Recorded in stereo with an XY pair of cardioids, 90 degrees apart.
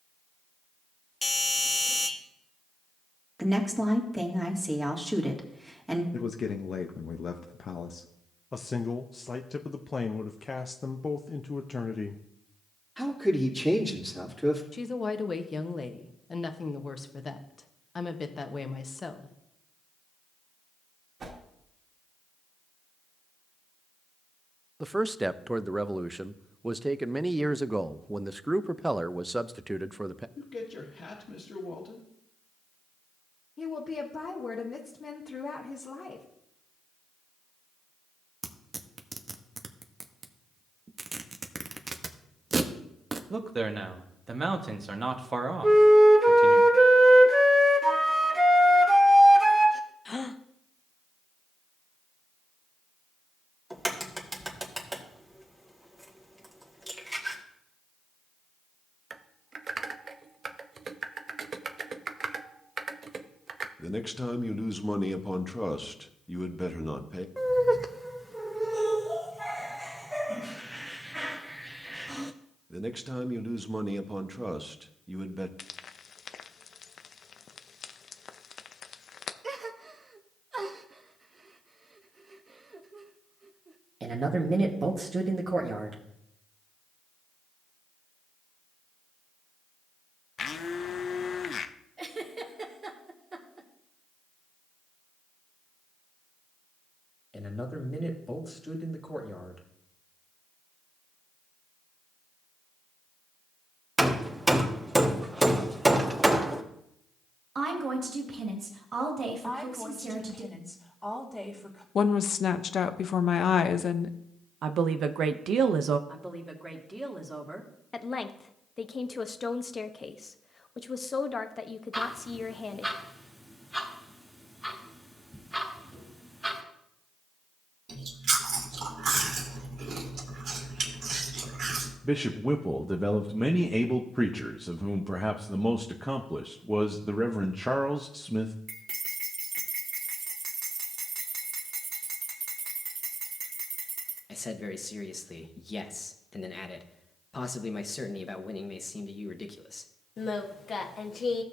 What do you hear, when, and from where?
1.2 s a doorbell: 20° left, 1.8 m
3.4 s a woman speaking: 10° right, 2 m
6.1 s a man speaking: 55° left, 0.7 m
8.5 s a man speaking: 35° left, 0.6 m
13.0 s a man speaking: 5° right, 2.5 m
14.7 s a woman speaking: 40° left, 1.1 m
21.2 s a whoosh: 55° right, 2 m
24.8 s a man speaking: 15° right, 0.5 m
30.4 s a man speaking: 50° left, 1.7 m
33.6 s a woman speaking: 40° left, 1.4 m
38.4 s tearing paper: 35° right, 0.9 m
43.3 s a man speaking: 35° right, 1.2 m
45.6 s a flute: 20° right, 1.6 m
50.0 s a gasp: 25° left, 0.6 m
53.7 s a crack: 10° right, 1.8 m
59.1 s typing on a keyboard: 45° right, 0.7 m
63.8 s a man speaking: 5° left, 1.0 m
67.4 s laughter: 5° right, 0.6 m
72.7 s a man speaking: 15° right, 1.0 m
75.6 s frying: 55° left, 0.5 m
79.4 s a gasp: 35° right, 0.9 m
84.0 s a man speaking: 45° right, 1.4 m
90.4 s a blender: 55° left, 0.6 m
92.0 s a giggle: 35° right, 1.7 m
97.3 s a man speaking: 20° left, 2 m
104.0 s hammering: 15° right, 1.4 m
107.5 s a woman speaking: 55° right, 2.5 m
109.4 s a woman speaking: 5° left, 2.5 m
112.0 s a woman speaking: 60° left, 0.7 m
114.6 s a woman speaking: 70° right, 0.6 m
116.1 s a woman speaking: 20° right, 2 m
117.9 s a woman speaking: 35° left, 0.9 m
121.9 s ticking: 5° right, 3 m
127.9 s chewing: 65° right, 2 m
132.0 s a man speaking: 5° right, 0.7 m
138.7 s cutlery clinking: 60° right, 1.8 m
144.3 s a man speaking: 30° left, 1.3 m
150.2 s singing: 55° left, 1.2 m